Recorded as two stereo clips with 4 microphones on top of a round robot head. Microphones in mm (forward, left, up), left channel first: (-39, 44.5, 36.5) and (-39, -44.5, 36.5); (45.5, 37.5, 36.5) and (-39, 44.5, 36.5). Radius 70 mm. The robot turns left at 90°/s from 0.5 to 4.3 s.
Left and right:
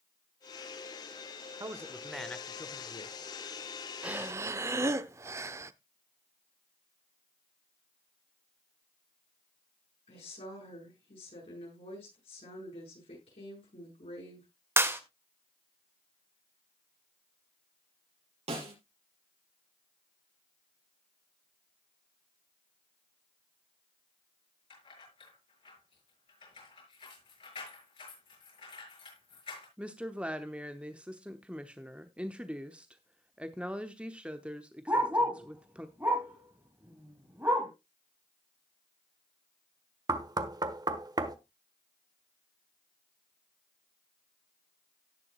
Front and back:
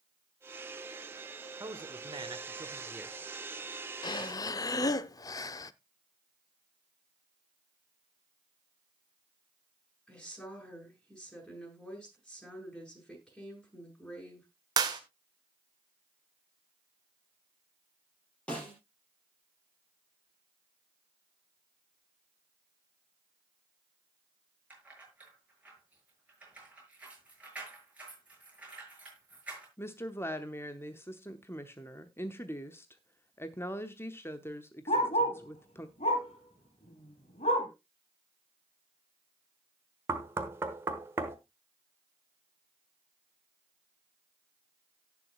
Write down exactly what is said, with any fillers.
How is it with men after two hundred years? I saw her, he said in a voice that sounded as if it came from the grave. Mister Vladimir and the assistant commissioner, introduced, acknowledged each other's existence with punk.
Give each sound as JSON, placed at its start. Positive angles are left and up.
{"t": 1.6, "sound": "a man speaking", "azimuth_deg": -130, "distance_m": 1.2}
{"t": 4.0, "sound": "breathing", "azimuth_deg": -15, "distance_m": 0.5}
{"t": 10.1, "sound": "a woman speaking", "azimuth_deg": 80, "distance_m": 9.0}
{"t": 14.8, "sound": "a clap", "azimuth_deg": -145, "distance_m": 1.7}
{"t": 18.5, "sound": "a snare drum", "azimuth_deg": -85, "distance_m": 4.5}
{"t": 24.7, "sound": "keys jangling", "azimuth_deg": 100, "distance_m": 7.0}
{"t": 29.8, "sound": "a woman speaking", "azimuth_deg": -25, "distance_m": 0.9}
{"t": 34.9, "sound": "a dog barking", "azimuth_deg": -15, "distance_m": 4.5}
{"t": 40.1, "sound": "knocking", "azimuth_deg": -125, "distance_m": 1.2}